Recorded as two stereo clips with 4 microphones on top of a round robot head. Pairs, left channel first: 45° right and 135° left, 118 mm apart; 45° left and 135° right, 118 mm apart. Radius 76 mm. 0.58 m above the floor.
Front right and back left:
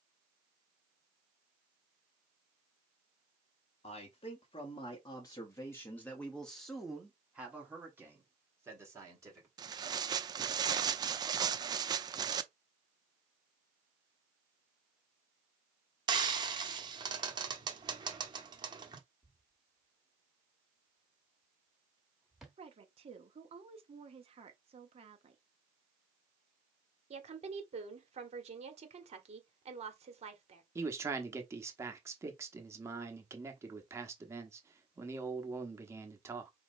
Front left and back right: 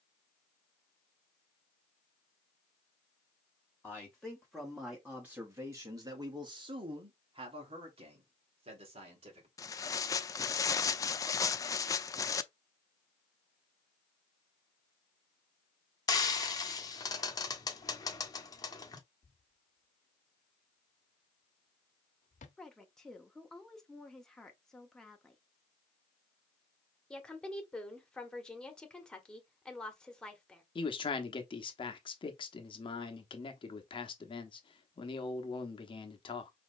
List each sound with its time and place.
3.8 s a man speaking: 35° right, 1.4 m; by 9.5 s 165° right, 2 m
9.6 s tearing paper: 95° left, 0.5 m
16.1 s frying: 95° left, 1.1 m
19.2 s a thud: 50° left, 1.1 m
22.6 s a woman speaking: 130° left, 0.9 m
27.1 s a woman speaking: 125° left, 1.3 m
30.8 s a man speaking: 75° left, 1.0 m